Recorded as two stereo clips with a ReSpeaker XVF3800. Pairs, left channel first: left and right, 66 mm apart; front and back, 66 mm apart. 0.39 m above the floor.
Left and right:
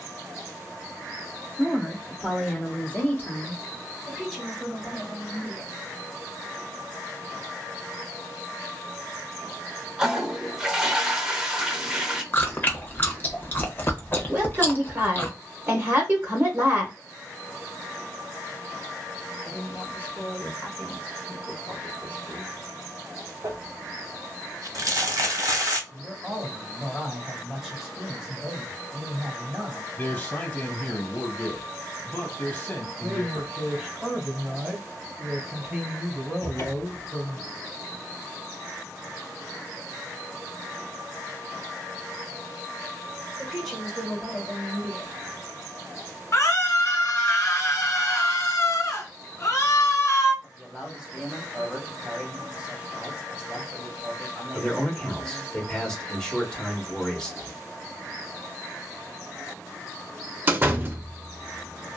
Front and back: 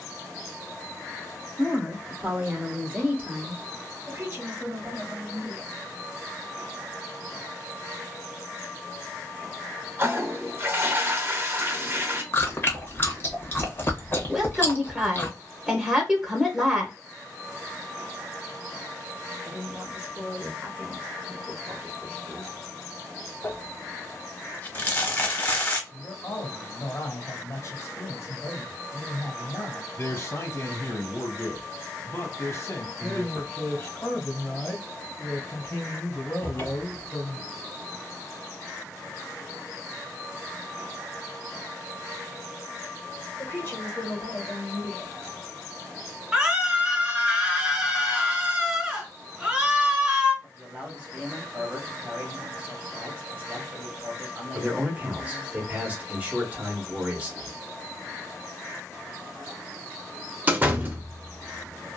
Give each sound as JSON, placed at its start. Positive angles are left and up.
{"t": 1.6, "sound": "a woman speaking", "azimuth_deg": -150, "distance_m": 1.3}
{"t": 4.1, "sound": "a woman speaking", "azimuth_deg": 180, "distance_m": 1.6}
{"t": 10.0, "sound": "a toilet flushing", "azimuth_deg": -165, "distance_m": 0.6}
{"t": 12.3, "sound": "chewing", "azimuth_deg": 35, "distance_m": 0.8}
{"t": 14.3, "sound": "a woman speaking", "azimuth_deg": -100, "distance_m": 0.9}
{"t": 19.4, "sound": "a woman speaking", "azimuth_deg": 120, "distance_m": 1.0}
{"t": 23.4, "sound": "crumpling", "azimuth_deg": -65, "distance_m": 0.9}
{"t": 25.9, "sound": "a man speaking", "azimuth_deg": -10, "distance_m": 1.5}
{"t": 29.9, "sound": "a man speaking", "azimuth_deg": 25, "distance_m": 1.8}
{"t": 33.0, "sound": "a man speaking", "azimuth_deg": -35, "distance_m": 1.6}
{"t": 36.4, "sound": "a cupboard door", "azimuth_deg": 50, "distance_m": 0.8}
{"t": 43.4, "sound": "a woman speaking", "azimuth_deg": -5, "distance_m": 1.6}
{"t": 46.3, "sound": "a scream", "azimuth_deg": 110, "distance_m": 2.0}
{"t": 50.4, "sound": "a man speaking", "azimuth_deg": -145, "distance_m": 1.2}
{"t": 54.5, "sound": "a man speaking", "azimuth_deg": 150, "distance_m": 1.1}
{"t": 60.5, "sound": "a door slam", "azimuth_deg": -130, "distance_m": 0.5}